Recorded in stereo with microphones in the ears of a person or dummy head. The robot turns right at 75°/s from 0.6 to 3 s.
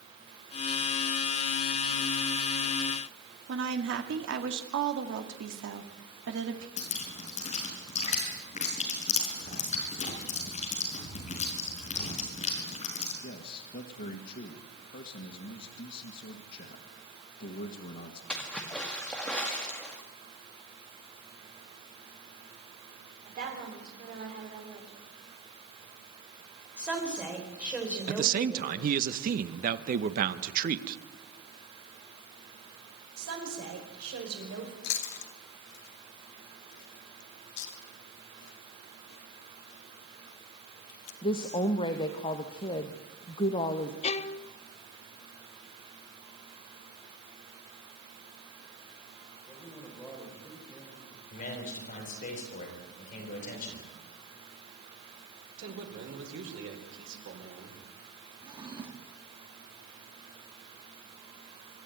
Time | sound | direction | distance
3.5 | a woman speaking | 70° right (ahead or behind) | 1.8 m
6.8 | dripping | 30° left (ahead or behind) | 4.5 m
13.2 | a man speaking | 55° left (ahead or behind) | 1.9 m
18.3 | a splash | centre (ahead or behind) | 2.0 m
23.3 | a woman speaking | 50° right (ahead or behind) | 4.5 m
26.8 | a woman speaking | 10° right (ahead or behind) | 4 m
28.1 | a man speaking | 40° right (ahead or behind) | 1.1 m
33.2 | a woman speaking | 80° right | 5.5 m
34.8 | chewing | 75° left (ahead or behind) | 2 m
41.2 | a woman speaking | 20° left (ahead or behind) | 0.9 m
44.0 | a violin | 30° left (ahead or behind) | 0.5 m
49.5 | a man speaking | 5° left (ahead or behind) | 4.5 m
51.3 | a man speaking | 40° left (ahead or behind) | 4.5 m
55.6 | a man speaking | 65° right (ahead or behind) | 4 m
58.4 | a drawer | 30° right (ahead or behind) | 1.2 m